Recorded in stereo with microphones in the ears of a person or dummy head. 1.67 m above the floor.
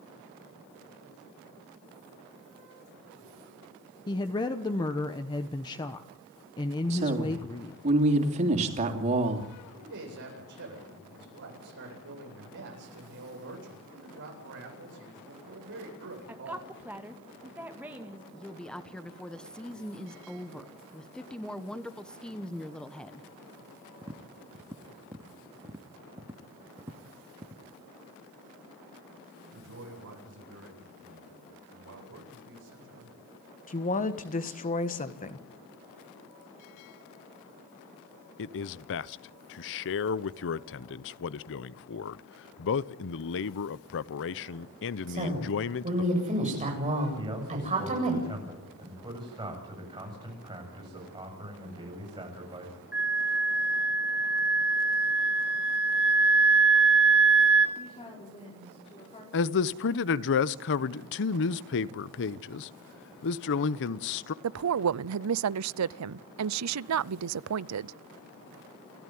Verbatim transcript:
He had read of the murder and had been shocked, and in so, his way grieved. When we had finished that wall, days after Chip and his wife started building their nest in the old orchard, the crop raffles were very early. I've got the platter. With that rain, you'll be up here before the season is over, with fifty more wonderful schemes in your little head. He wanted to destroy something. It is best to share with your attendants what is going forward, both in the labor of preparation and in so, the enjoyment when of... when we had finished that wall, I popped on my... and put a stop to the constant practice of offering a daily sacrifice. As this printed address covered two newspaper pages, Mister Lincoln struck... The poor woman had misunderstood him, and she should not be disappointed.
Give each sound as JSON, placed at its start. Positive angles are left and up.
{"t": 4.1, "sound": "a woman speaking", "side_deg": 25, "distance_m": 1.1}
{"t": 6.9, "sound": "a woman speaking", "side_deg": -35, "distance_m": 3.0}
{"t": 9.8, "sound": "a man speaking", "side_deg": -60, "distance_m": 8.5}
{"t": 16.3, "sound": "a woman speaking", "side_deg": -10, "distance_m": 2.0}
{"t": 18.3, "sound": "a woman speaking", "side_deg": 5, "distance_m": 1.1}
{"t": 24.0, "sound": "tapping", "side_deg": -10, "distance_m": 1.1}
{"t": 29.5, "sound": "a man speaking", "side_deg": -70, "distance_m": 9.0}
{"t": 33.7, "sound": "a woman speaking", "side_deg": 35, "distance_m": 1.5}
{"t": 38.4, "sound": "a man speaking", "side_deg": 65, "distance_m": 0.7}
{"t": 45.1, "sound": "a woman speaking", "side_deg": -30, "distance_m": 8.0}
{"t": 47.1, "sound": "a man speaking", "side_deg": -20, "distance_m": 7.5}
{"t": 52.9, "sound": "a flute", "side_deg": -5, "distance_m": 1.2}
{"t": 57.8, "sound": "a woman speaking", "side_deg": 25, "distance_m": 5.5}
{"t": 59.3, "sound": "a man speaking", "side_deg": 65, "distance_m": 0.8}
{"t": 64.4, "sound": "a woman speaking", "side_deg": -85, "distance_m": 0.5}